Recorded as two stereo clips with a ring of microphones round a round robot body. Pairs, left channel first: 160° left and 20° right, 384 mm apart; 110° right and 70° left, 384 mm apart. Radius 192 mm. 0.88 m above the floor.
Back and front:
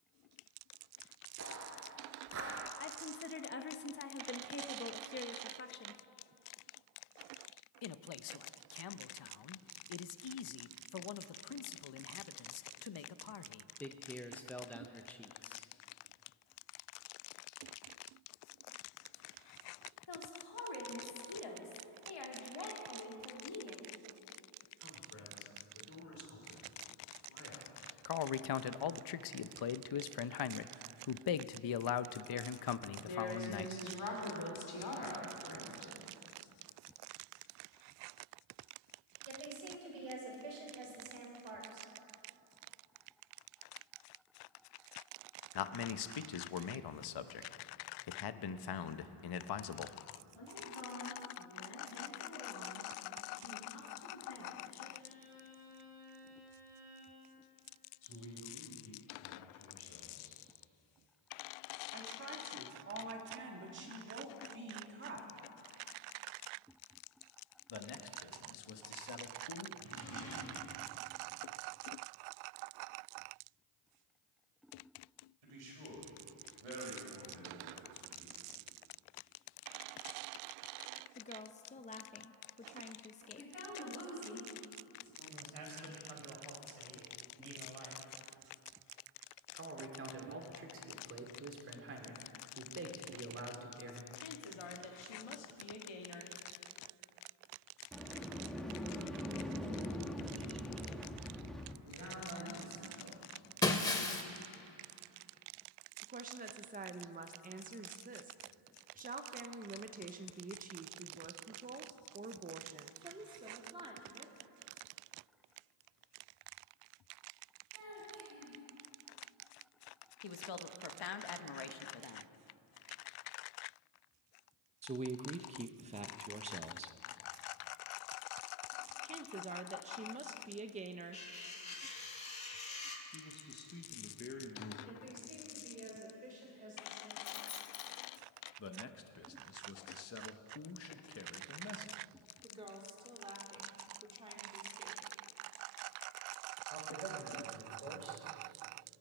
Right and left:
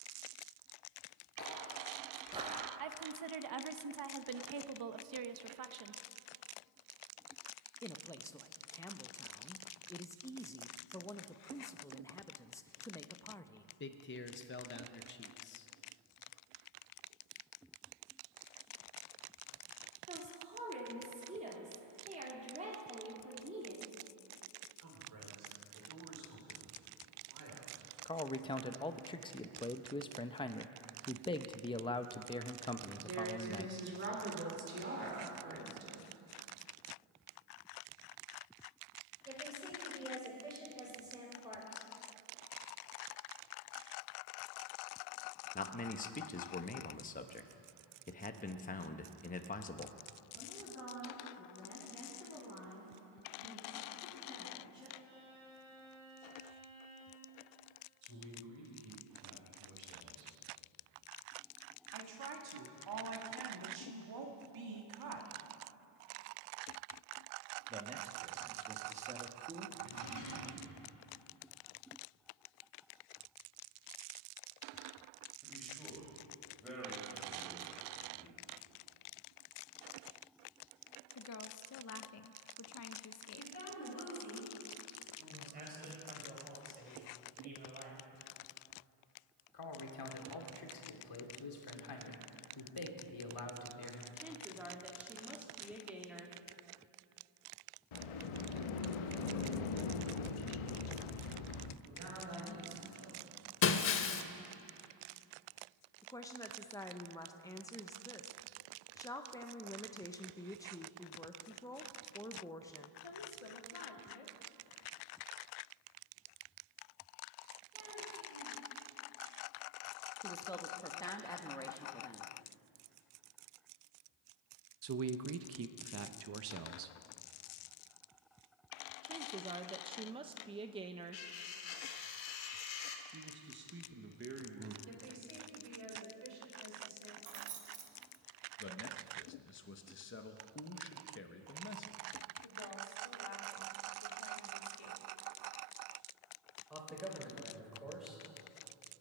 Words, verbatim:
I've considered ever since I have been capable of serious reflection. In a place like Campbelltown, it is easy for one of the principal inhabitants to make a party. Big tears fell down her cheeks. Those horrid mosquitoes, they are dreadfully polluted. Come, friend, the door is open. Quiet. Carl recounted all the tricks he had played to his friend Heinrich, who begged to be allowed to bear him company the following night. Yet they seem to be as efficient as the sandflats. Not many speeches were made on the subject. It had been found inadvisable. So we need to keep ourselves. I try to all I can, but she won't be caught. The next step was to set up food. To be sure, very The girl, still laughing, were trying to escape. We found Lucy. Carl recounted all the tricks he had played to his friend Heinrich, who begged to be allowed to hear him. Chances are that she must be a gainer. The question that society must answer is this. Shall family limitation be achieved through birth control or abortion? He was filled with profound admiration for them. So we agreed to keep the fact to ourselves. Chances are that she must be a gainer. She was to sleep in the very room. They seem to be as efficient as the The next business was to settle who should carry the message. The boss allowed the time to escape. Of the government, of course.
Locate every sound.
1.4 s footsteps: 60° right, 1.1 m; by 2.7 s 20° left, 1.0 m
2.8 s a woman speaking: 100° left, 0.8 m
7.8 s a man speaking: 165° left, 0.6 m
13.8 s a man speaking: 120° right, 0.7 m
20.1 s a woman speaking: 140° left, 2.5 m
24.8 s a man speaking: 105° left, 4 m
28.1 s a man speaking: 170° left, 0.5 m
33.0 s a woman speaking: 130° left, 3.5 m
39.2 s a woman speaking: 10° right, 3.5 m
45.5 s a man speaking: straight behind, 0.7 m
50.4 s a woman speaking: 145° left, 6.5 m
55.0 s a violin: 60° left, 6 m
58.0 s a man speaking: 115° left, 4 m
61.9 s a woman speaking: 35° left, 1.8 m
67.7 s a man speaking: 140° left, 1.3 m
69.8 s a drawer: 150° right, 6 m
75.4 s a man speaking: 25° right, 4 m
81.1 s a woman speaking: 140° right, 0.5 m
83.3 s a woman speaking: straight behind, 7 m
85.3 s a man speaking: straight ahead, 4 m
89.5 s a man speaking: 80° right, 2 m
94.2 s a woman speaking: 155° left, 1.5 m
97.9 s a sliding door: 115° right, 0.8 m
101.8 s a man speaking: 20° left, 6 m
103.6 s breaking glass: 130° right, 0.7 m
106.0 s a woman speaking: 45° right, 0.7 m
113.0 s a woman speaking: 100° right, 2.0 m
117.7 s a child speaking: 10° right, 6.5 m
120.2 s a woman speaking: 165° left, 1.0 m
124.8 s a man speaking: 40° left, 0.6 m
129.0 s a woman speaking: 15° left, 0.6 m
131.1 s cutlery clinking: 130° right, 1.3 m
133.1 s a man speaking: 110° left, 1.1 m
134.8 s a woman speaking: 45° left, 3.5 m
137.2 s keys jangling: 110° left, 1.2 m
138.6 s a man speaking: 160° right, 0.9 m
142.4 s a woman speaking: 100° right, 1.9 m
146.7 s a man speaking: 20° right, 3.5 m